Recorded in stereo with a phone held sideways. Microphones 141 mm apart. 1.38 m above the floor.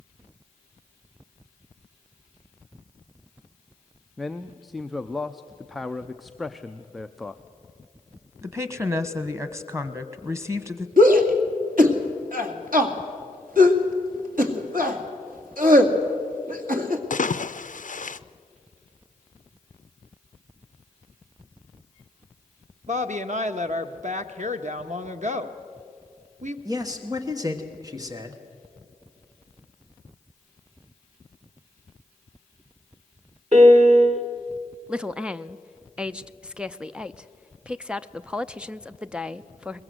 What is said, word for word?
Men seem to have lost the power of expression of their thought. The patroness of the ex-convict received the... Bobby and I let our back hair down long ago. We... Yes, what is it? She said. Little Anne, aged scarcely eight, picks out the politicians of the day for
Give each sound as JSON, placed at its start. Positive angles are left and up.
{"t": 4.2, "sound": "a man speaking", "side_deg": 0, "distance_m": 0.6}
{"t": 8.4, "sound": "a woman speaking", "side_deg": -20, "distance_m": 1.2}
{"t": 11.0, "sound": "a shout", "side_deg": -80, "distance_m": 2.5}
{"t": 17.1, "sound": "a splash", "side_deg": 65, "distance_m": 0.5}
{"t": 22.9, "sound": "a woman speaking", "side_deg": -60, "distance_m": 1.3}
{"t": 26.6, "sound": "a man speaking", "side_deg": -25, "distance_m": 1.3}
{"t": 33.5, "sound": "a piano", "side_deg": -50, "distance_m": 1.7}
{"t": 34.9, "sound": "a woman speaking", "side_deg": -5, "distance_m": 0.6}